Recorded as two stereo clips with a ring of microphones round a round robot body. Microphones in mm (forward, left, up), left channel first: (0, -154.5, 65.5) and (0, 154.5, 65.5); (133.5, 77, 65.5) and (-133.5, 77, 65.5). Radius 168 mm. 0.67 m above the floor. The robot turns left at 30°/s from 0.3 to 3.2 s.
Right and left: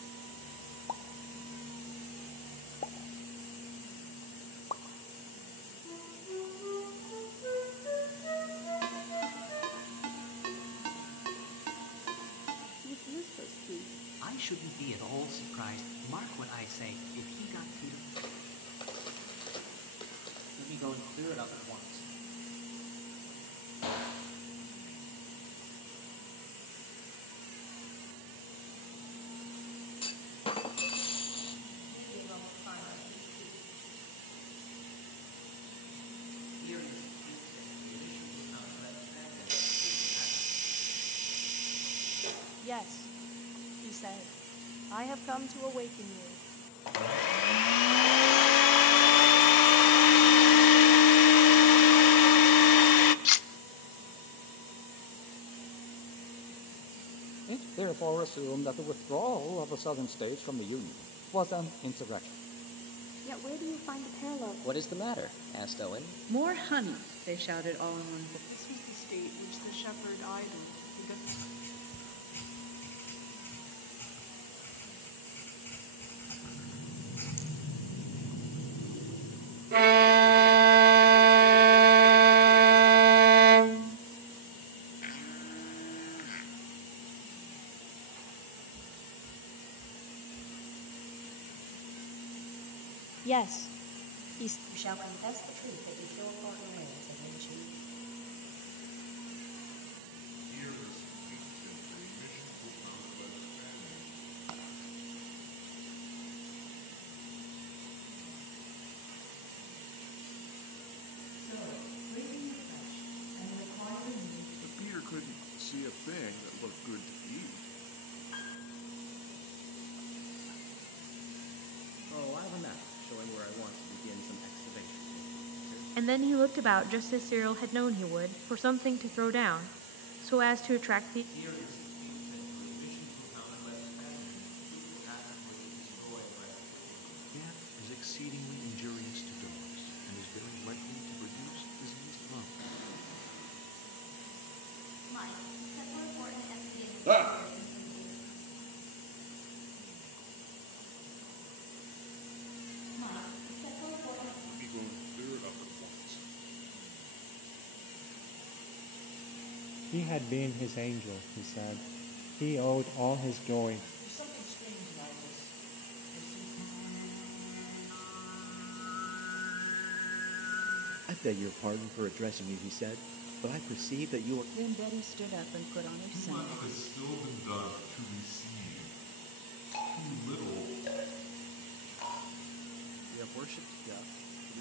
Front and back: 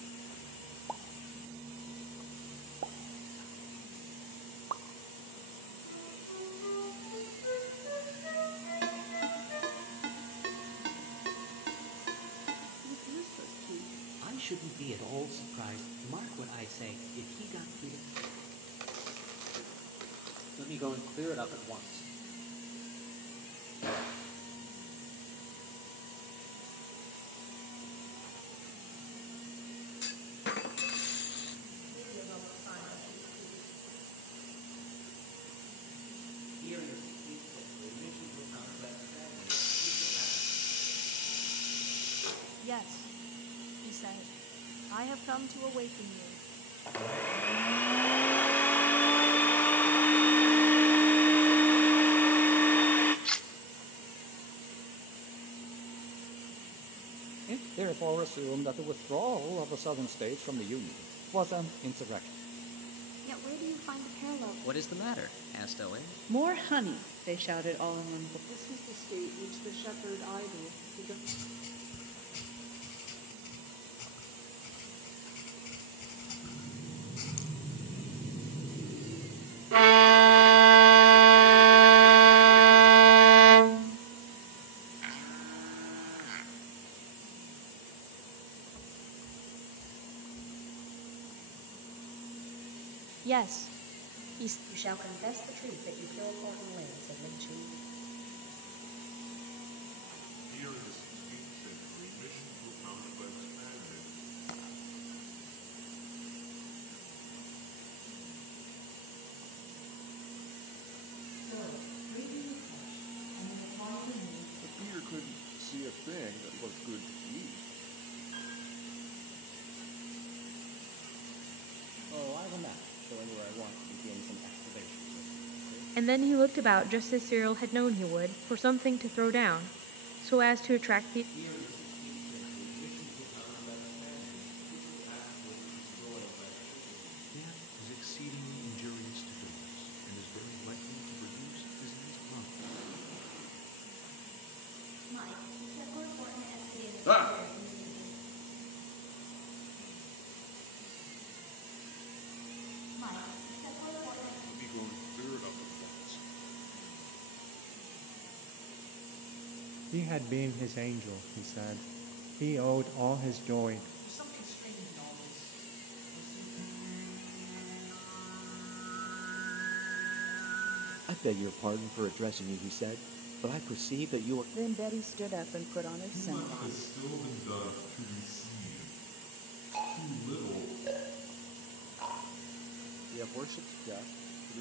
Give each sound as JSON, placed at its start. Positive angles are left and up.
{"t": 0.9, "sound": "a pop", "azimuth_deg": -90, "distance_m": 0.9}
{"t": 5.8, "sound": "a flute", "azimuth_deg": -10, "distance_m": 7.0}
{"t": 8.8, "sound": "a ringtone", "azimuth_deg": 130, "distance_m": 2.5}
{"t": 12.8, "sound": "a woman speaking", "azimuth_deg": -170, "distance_m": 1.3}
{"t": 14.2, "sound": "a man speaking", "azimuth_deg": -115, "distance_m": 1.8}
{"t": 18.1, "sound": "a crack", "azimuth_deg": -165, "distance_m": 4.0}
{"t": 20.6, "sound": "a man speaking", "azimuth_deg": 95, "distance_m": 2.0}
{"t": 23.8, "sound": "a gunshot", "azimuth_deg": -65, "distance_m": 4.5}
{"t": 30.0, "sound": "a clunk", "azimuth_deg": -25, "distance_m": 1.2}
{"t": 31.9, "sound": "a woman speaking", "azimuth_deg": -125, "distance_m": 5.0}
{"t": 36.6, "sound": "a man speaking", "azimuth_deg": -100, "distance_m": 9.0}
{"t": 39.4, "sound": "a hiss", "azimuth_deg": 25, "distance_m": 3.0}
{"t": 42.6, "sound": "a woman speaking", "azimuth_deg": 180, "distance_m": 1.0}
{"t": 46.9, "sound": "a blender", "azimuth_deg": -85, "distance_m": 1.0}
{"t": 53.2, "sound": "cutlery clinking", "azimuth_deg": -85, "distance_m": 0.6}
{"t": 57.5, "sound": "a man speaking", "azimuth_deg": -145, "distance_m": 0.8}
{"t": 63.2, "sound": "a woman speaking", "azimuth_deg": -170, "distance_m": 1.8}
{"t": 64.6, "sound": "a man speaking", "azimuth_deg": -15, "distance_m": 1.0}
{"t": 66.3, "sound": "a woman speaking", "azimuth_deg": 135, "distance_m": 1.4}
{"t": 68.5, "sound": "a woman speaking", "azimuth_deg": -105, "distance_m": 2.0}
{"t": 71.2, "sound": "writing", "azimuth_deg": -5, "distance_m": 3.5}
{"t": 76.4, "sound": "breathing", "azimuth_deg": -80, "distance_m": 6.5}
{"t": 79.7, "sound": "a violin", "azimuth_deg": 150, "distance_m": 0.5}
{"t": 85.0, "sound": "a blender", "azimuth_deg": -155, "distance_m": 1.4}
{"t": 88.7, "sound": "footsteps", "azimuth_deg": -45, "distance_m": 6.0}
{"t": 93.2, "sound": "a woman speaking", "azimuth_deg": -150, "distance_m": 0.6}
{"t": 94.7, "sound": "a woman speaking", "azimuth_deg": 130, "distance_m": 4.0}
{"t": 100.5, "sound": "a man speaking", "azimuth_deg": -150, "distance_m": 6.5}
{"t": 104.5, "sound": "a dropped coin", "azimuth_deg": 50, "distance_m": 3.0}
{"t": 111.4, "sound": "a woman speaking", "azimuth_deg": -45, "distance_m": 4.5}
{"t": 114.6, "sound": "a man speaking", "azimuth_deg": -105, "distance_m": 1.0}
{"t": 118.3, "sound": "a piano", "azimuth_deg": -110, "distance_m": 6.0}
{"t": 122.1, "sound": "a man speaking", "azimuth_deg": -120, "distance_m": 1.4}
{"t": 126.0, "sound": "a woman speaking", "azimuth_deg": 135, "distance_m": 0.8}
{"t": 131.3, "sound": "a man speaking", "azimuth_deg": -75, "distance_m": 9.0}
{"t": 137.3, "sound": "a man speaking", "azimuth_deg": -45, "distance_m": 1.5}
{"t": 142.6, "sound": "an explosion", "azimuth_deg": -95, "distance_m": 8.0}
{"t": 145.1, "sound": "a woman speaking", "azimuth_deg": -110, "distance_m": 8.5}
{"t": 147.1, "sound": "a shout", "azimuth_deg": 30, "distance_m": 1.4}
{"t": 153.0, "sound": "a woman speaking", "azimuth_deg": -20, "distance_m": 6.5}
{"t": 154.4, "sound": "a man speaking", "azimuth_deg": 35, "distance_m": 2.0}
{"t": 159.9, "sound": "a man speaking", "azimuth_deg": -150, "distance_m": 0.7}
{"t": 164.0, "sound": "a woman speaking", "azimuth_deg": -20, "distance_m": 5.5}
{"t": 166.6, "sound": "singing", "azimuth_deg": -125, "distance_m": 2.0}
{"t": 171.1, "sound": "a man speaking", "azimuth_deg": 130, "distance_m": 0.9}
{"t": 174.5, "sound": "a woman speaking", "azimuth_deg": 100, "distance_m": 1.0}
{"t": 176.1, "sound": "a man speaking", "azimuth_deg": -55, "distance_m": 5.5}
{"t": 179.7, "sound": "ticking", "azimuth_deg": -95, "distance_m": 10.0}
{"t": 183.1, "sound": "a man speaking", "azimuth_deg": 105, "distance_m": 1.0}